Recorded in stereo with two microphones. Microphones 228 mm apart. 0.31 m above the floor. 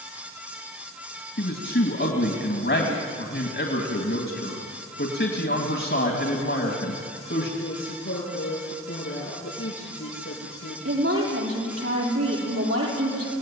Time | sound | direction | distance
1.4 | a man speaking | 55° left (ahead or behind) | 2.5 m
7.6 | a woman speaking | 65° left (ahead or behind) | 7 m
10.8 | a woman speaking | 80° right | 7 m